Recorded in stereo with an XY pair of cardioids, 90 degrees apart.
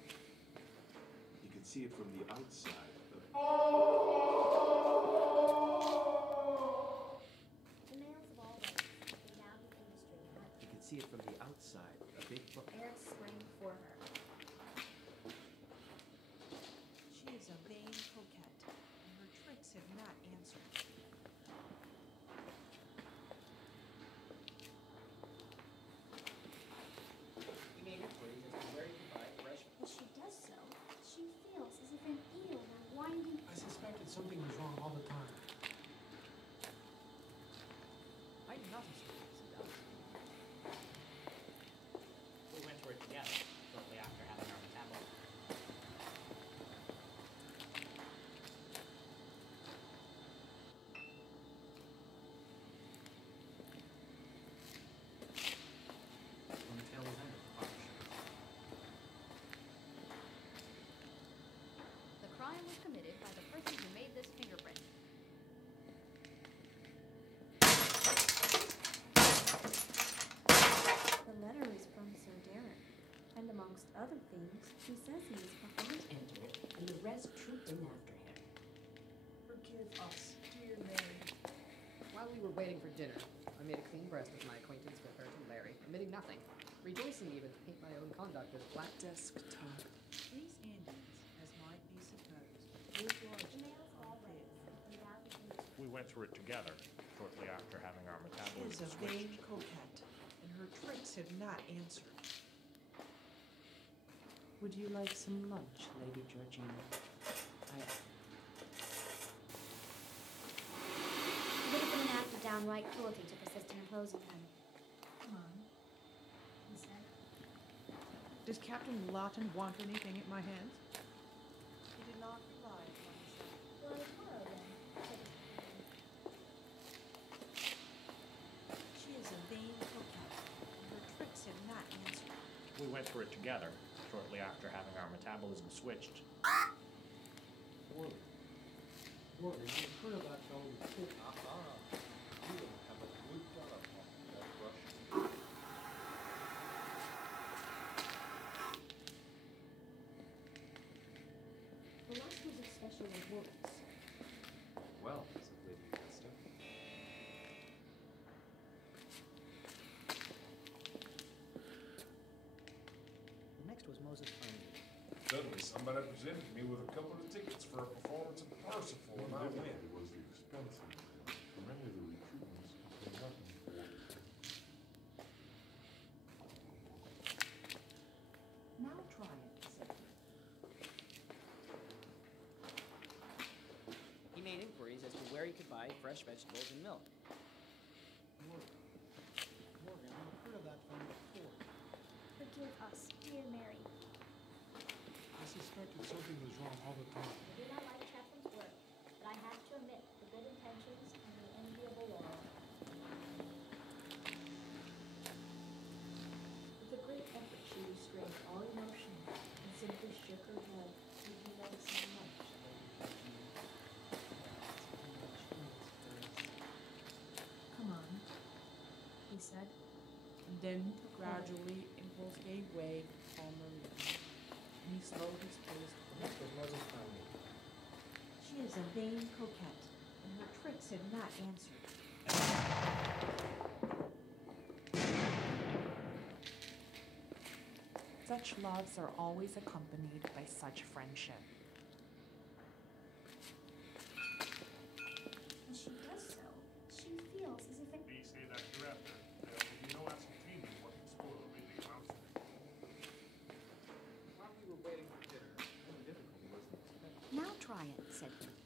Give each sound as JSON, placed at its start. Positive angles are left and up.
{"t": 1.4, "sound": "a man speaking", "azimuth_deg": 10, "distance_m": 2.0}
{"t": 3.3, "sound": "a scream", "azimuth_deg": 10, "distance_m": 2.0}
{"t": 7.9, "sound": "a woman speaking", "azimuth_deg": 15, "distance_m": 2.5}
{"t": 10.6, "sound": "a man speaking", "azimuth_deg": -50, "distance_m": 0.6}
{"t": 12.7, "sound": "a woman speaking", "azimuth_deg": 10, "distance_m": 1.8}
{"t": 17.1, "sound": "a woman speaking", "azimuth_deg": 40, "distance_m": 1.1}
{"t": 27.8, "sound": "a man speaking", "azimuth_deg": -30, "distance_m": 2.0}
{"t": 29.8, "sound": "a woman speaking", "azimuth_deg": 70, "distance_m": 2.0}
{"t": 33.5, "sound": "a man speaking", "azimuth_deg": -5, "distance_m": 3.0}
{"t": 38.5, "sound": "a man speaking", "azimuth_deg": -20, "distance_m": 0.8}
{"t": 42.5, "sound": "a man speaking", "azimuth_deg": -20, "distance_m": 2.0}
{"t": 44.0, "sound": "a thud", "azimuth_deg": 5, "distance_m": 2.5}
{"t": 50.9, "sound": "a piano", "azimuth_deg": 10, "distance_m": 2.5}
{"t": 56.6, "sound": "a man speaking", "azimuth_deg": -25, "distance_m": 2.5}
{"t": 62.2, "sound": "a woman speaking", "azimuth_deg": 55, "distance_m": 1.0}
{"t": 67.6, "sound": "breaking glass", "azimuth_deg": -5, "distance_m": 1.2}
{"t": 71.3, "sound": "a woman speaking", "azimuth_deg": -40, "distance_m": 1.4}
{"t": 75.8, "sound": "a woman speaking", "azimuth_deg": 50, "distance_m": 3.0}
{"t": 79.5, "sound": "a woman speaking", "azimuth_deg": 55, "distance_m": 3.5}
{"t": 82.1, "sound": "a man speaking", "azimuth_deg": -60, "distance_m": 0.5}
{"t": 89.0, "sound": "a woman speaking", "azimuth_deg": -40, "distance_m": 0.8}
{"t": 90.3, "sound": "a woman speaking", "azimuth_deg": -20, "distance_m": 1.6}
{"t": 93.5, "sound": "a woman speaking", "azimuth_deg": -40, "distance_m": 1.2}
{"t": 95.8, "sound": "a man speaking", "azimuth_deg": 40, "distance_m": 0.6}
{"t": 98.4, "sound": "a woman speaking", "azimuth_deg": -45, "distance_m": 1.6}
{"t": 104.6, "sound": "a woman speaking", "azimuth_deg": 20, "distance_m": 1.1}
{"t": 106.9, "sound": "cutlery clinking", "azimuth_deg": -35, "distance_m": 1.8}
{"t": 109.5, "sound": "breathing", "azimuth_deg": -35, "distance_m": 1.4}
{"t": 111.7, "sound": "a woman speaking", "azimuth_deg": -50, "distance_m": 1.3}
{"t": 115.2, "sound": "a woman speaking", "azimuth_deg": 55, "distance_m": 3.5}
{"t": 118.5, "sound": "a woman speaking", "azimuth_deg": 0, "distance_m": 0.6}
{"t": 122.0, "sound": "a woman speaking", "azimuth_deg": 0, "distance_m": 2.0}
{"t": 123.8, "sound": "a woman speaking", "azimuth_deg": 60, "distance_m": 3.0}
{"t": 128.9, "sound": "a woman speaking", "azimuth_deg": 70, "distance_m": 1.0}
{"t": 132.8, "sound": "a man speaking", "azimuth_deg": -30, "distance_m": 1.2}
{"t": 136.4, "sound": "an alarm", "azimuth_deg": -50, "distance_m": 1.4}
{"t": 137.9, "sound": "a man speaking", "azimuth_deg": 50, "distance_m": 1.4}
{"t": 141.2, "sound": "a man speaking", "azimuth_deg": -45, "distance_m": 1.6}
{"t": 145.1, "sound": "a toilet flushing", "azimuth_deg": -40, "distance_m": 0.6}
{"t": 152.1, "sound": "a woman speaking", "azimuth_deg": 65, "distance_m": 1.0}
{"t": 154.8, "sound": "a man speaking", "azimuth_deg": 50, "distance_m": 1.7}
{"t": 156.6, "sound": "a buzzer", "azimuth_deg": -10, "distance_m": 0.8}
{"t": 163.6, "sound": "a man speaking", "azimuth_deg": 70, "distance_m": 0.6}
{"t": 165.3, "sound": "a man speaking", "azimuth_deg": 40, "distance_m": 3.0}
{"t": 169.1, "sound": "a man speaking", "azimuth_deg": 40, "distance_m": 2.5}
{"t": 173.9, "sound": "a splash", "azimuth_deg": -10, "distance_m": 3.0}
{"t": 178.8, "sound": "a woman speaking", "azimuth_deg": -65, "distance_m": 1.0}
{"t": 184.3, "sound": "a man speaking", "azimuth_deg": 65, "distance_m": 0.5}
{"t": 188.4, "sound": "a man speaking", "azimuth_deg": -40, "distance_m": 1.3}
{"t": 192.4, "sound": "a woman speaking", "azimuth_deg": 30, "distance_m": 1.2}
{"t": 195.4, "sound": "a man speaking", "azimuth_deg": -40, "distance_m": 0.8}
{"t": 197.4, "sound": "a woman speaking", "azimuth_deg": -60, "distance_m": 1.5}
{"t": 202.9, "sound": "a microwave", "azimuth_deg": 30, "distance_m": 1.7}
{"t": 206.8, "sound": "a woman speaking", "azimuth_deg": -65, "distance_m": 1.4}
{"t": 211.2, "sound": "a woman speaking", "azimuth_deg": 40, "distance_m": 2.0}
{"t": 217.7, "sound": "a woman speaking", "azimuth_deg": 60, "distance_m": 1.4}
{"t": 220.5, "sound": "a woman speaking", "azimuth_deg": -45, "distance_m": 0.8}
{"t": 226.1, "sound": "a man speaking", "azimuth_deg": -5, "distance_m": 3.0}
{"t": 228.4, "sound": "a woman speaking", "azimuth_deg": 35, "distance_m": 1.0}
{"t": 232.3, "sound": "an explosion", "azimuth_deg": 35, "distance_m": 0.7}
{"t": 238.3, "sound": "a woman speaking", "azimuth_deg": -70, "distance_m": 0.6}
{"t": 244.2, "sound": "a clink", "azimuth_deg": 65, "distance_m": 3.0}
{"t": 245.7, "sound": "a woman speaking", "azimuth_deg": -5, "distance_m": 3.0}
{"t": 248.1, "sound": "a man speaking", "azimuth_deg": 55, "distance_m": 3.5}
{"t": 254.3, "sound": "a man speaking", "azimuth_deg": 20, "distance_m": 2.5}
{"t": 255.8, "sound": "a man speaking", "azimuth_deg": 45, "distance_m": 1.2}
{"t": 257.3, "sound": "a woman speaking", "azimuth_deg": -10, "distance_m": 0.8}